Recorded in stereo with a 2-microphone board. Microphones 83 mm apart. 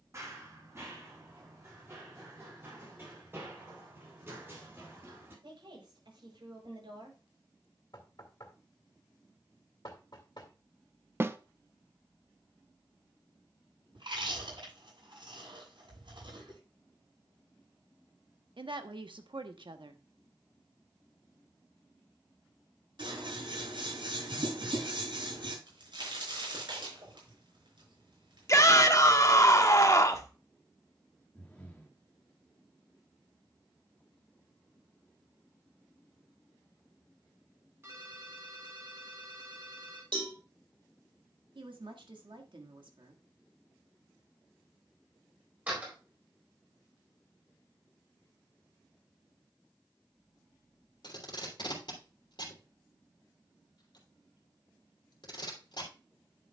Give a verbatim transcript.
Make haste, as he threw open the door. In that way, you support each other. Get off! He was much disliked in Lewisburg.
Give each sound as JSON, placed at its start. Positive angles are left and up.
{"t": 0.1, "sound": "running footsteps", "side_deg": -35, "distance_m": 3.0}
{"t": 5.4, "sound": "a woman speaking", "side_deg": -70, "distance_m": 7.5}
{"t": 7.9, "sound": "knocking", "side_deg": 55, "distance_m": 2.0}
{"t": 11.2, "sound": "a snare drum", "side_deg": -30, "distance_m": 0.6}
{"t": 13.9, "sound": "chewing", "side_deg": -75, "distance_m": 7.5}
{"t": 18.6, "sound": "a woman speaking", "side_deg": -75, "distance_m": 1.0}
{"t": 23.0, "sound": "scissors", "side_deg": -75, "distance_m": 7.5}
{"t": 25.7, "sound": "a crack", "side_deg": -75, "distance_m": 5.0}
{"t": 28.5, "sound": "a shout", "side_deg": 40, "distance_m": 1.2}
{"t": 31.4, "sound": "breathing", "side_deg": 15, "distance_m": 1.9}
{"t": 37.8, "sound": "a ringtone", "side_deg": -35, "distance_m": 5.5}
{"t": 40.1, "sound": "a cowbell", "side_deg": -80, "distance_m": 2.5}
{"t": 41.5, "sound": "a woman speaking", "side_deg": -75, "distance_m": 1.7}
{"t": 45.7, "sound": "a door slam", "side_deg": -15, "distance_m": 4.5}
{"t": 51.0, "sound": "tape being pulled", "side_deg": 60, "distance_m": 3.0}